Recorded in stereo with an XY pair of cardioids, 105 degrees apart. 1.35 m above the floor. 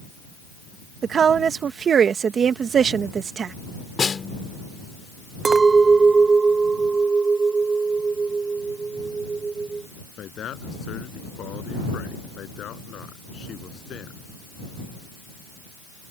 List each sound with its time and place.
1.0 s a woman speaking: 50° right
4.0 s a snare drum: 35° left
5.5 s a clink: 30° right
10.2 s a man speaking: 60° left